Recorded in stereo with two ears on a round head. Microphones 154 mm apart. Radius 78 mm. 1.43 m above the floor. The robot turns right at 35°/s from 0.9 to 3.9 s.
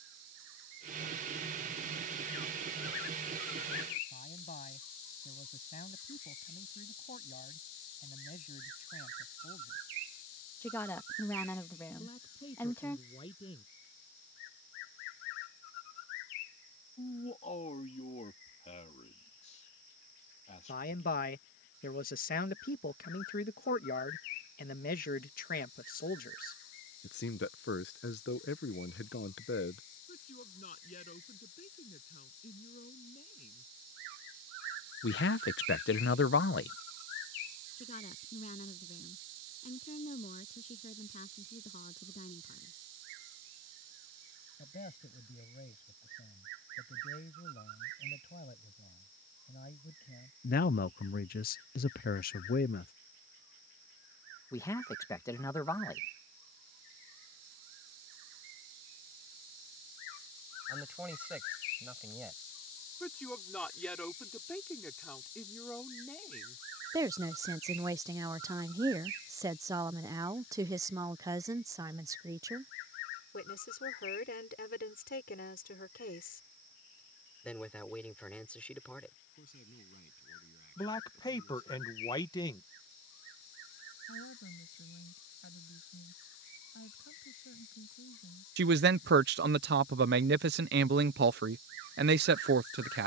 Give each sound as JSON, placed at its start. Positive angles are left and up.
{"t": 4.1, "sound": "a man speaking", "side_deg": 45}
{"t": 10.6, "sound": "a woman speaking", "side_deg": 10}
{"t": 12.0, "sound": "a man speaking", "side_deg": 30}
{"t": 17.0, "sound": "a man speaking", "side_deg": 45}
{"t": 20.7, "sound": "a man speaking", "side_deg": 55}
{"t": 27.0, "sound": "a man speaking", "side_deg": 65}
{"t": 30.1, "sound": "a woman speaking", "side_deg": 45}
{"t": 35.0, "sound": "a man speaking", "side_deg": 65}
{"t": 37.8, "sound": "a woman speaking", "side_deg": 40}
{"t": 44.6, "sound": "a man speaking", "side_deg": 45}
{"t": 50.4, "sound": "a man speaking", "side_deg": 55}
{"t": 54.5, "sound": "a man speaking", "side_deg": 20}
{"t": 60.7, "sound": "a man speaking", "side_deg": -10}
{"t": 63.0, "sound": "a woman speaking", "side_deg": 5}
{"t": 66.9, "sound": "a woman speaking", "side_deg": -20}
{"t": 73.3, "sound": "a woman speaking", "side_deg": 60}
{"t": 77.4, "sound": "a man speaking", "side_deg": 5}
{"t": 79.3, "sound": "a man speaking", "side_deg": 50}
{"t": 80.8, "sound": "a man speaking", "side_deg": 20}
{"t": 84.1, "sound": "a woman speaking", "side_deg": 90}
{"t": 88.6, "sound": "a man speaking", "side_deg": -65}